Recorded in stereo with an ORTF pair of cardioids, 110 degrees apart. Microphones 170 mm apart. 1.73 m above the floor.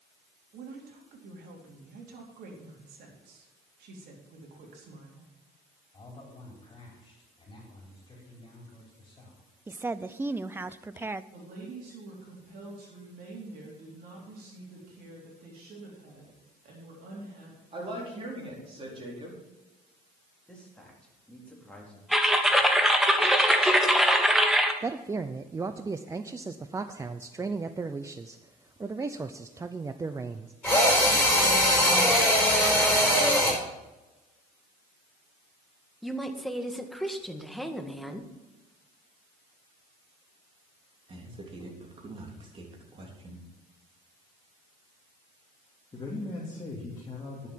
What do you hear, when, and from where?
0.5 s a woman speaking: 65° right, 3.5 m
5.9 s a man speaking: 25° left, 4.5 m
9.7 s a woman speaking: 15° right, 0.5 m
11.3 s a woman speaking: 65° right, 4 m
17.7 s a woman speaking: 30° right, 4.5 m
20.5 s a man speaking: 5° left, 3.5 m
22.1 s typing on a keyboard: 5° right, 1.3 m
24.8 s a man speaking: 20° right, 0.5 m
30.6 s a drill: 10° left, 6 m
36.0 s a woman speaking: straight ahead, 1.6 m
41.1 s a man speaking: 30° right, 3.5 m
45.9 s a man speaking: 25° left, 3 m